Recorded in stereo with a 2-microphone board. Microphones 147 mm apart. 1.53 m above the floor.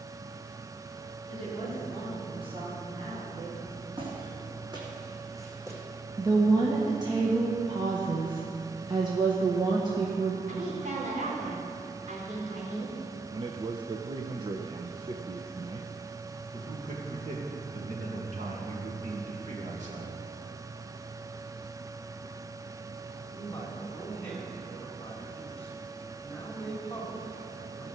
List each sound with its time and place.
1.3 s a woman speaking: 40° right (ahead or behind), 5 m
3.7 s footsteps: 40° right (ahead or behind), 4 m; by 5.8 s 20° right (ahead or behind), 3.5 m
6.2 s a woman speaking: 30° right (ahead or behind), 1.4 m
10.5 s a woman speaking: 60° right (ahead or behind), 4 m
13.3 s a man speaking: 35° right (ahead or behind), 0.7 m
16.5 s a man speaking: 55° right (ahead or behind), 2.5 m
23.2 s a man speaking: 15° left (ahead or behind), 4.5 m